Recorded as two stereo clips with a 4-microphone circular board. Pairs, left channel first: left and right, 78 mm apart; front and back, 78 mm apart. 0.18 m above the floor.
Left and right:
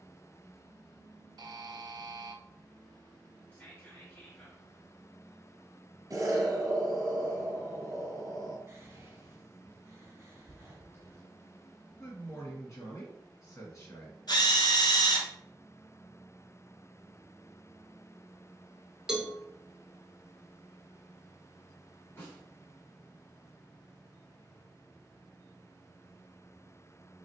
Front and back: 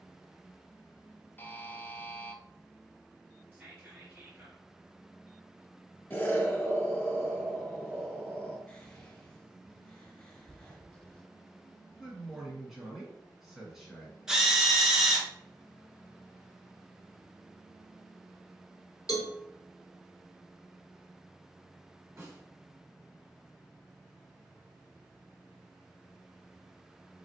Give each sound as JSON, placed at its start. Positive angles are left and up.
{"t": 1.4, "sound": "a buzzer", "azimuth_deg": -65, "distance_m": 0.5}
{"t": 3.5, "sound": "whispering", "azimuth_deg": 140, "distance_m": 1.4}
{"t": 6.1, "sound": "an explosion", "azimuth_deg": -65, "distance_m": 1.4}
{"t": 8.7, "sound": "whispering", "azimuth_deg": -70, "distance_m": 1.6}
{"t": 11.9, "sound": "a man speaking", "azimuth_deg": 95, "distance_m": 1.8}
{"t": 14.3, "sound": "a drill", "azimuth_deg": 100, "distance_m": 1.1}
{"t": 19.1, "sound": "a cowbell", "azimuth_deg": -10, "distance_m": 0.9}
{"t": 22.2, "sound": "a snare drum", "azimuth_deg": 145, "distance_m": 1.9}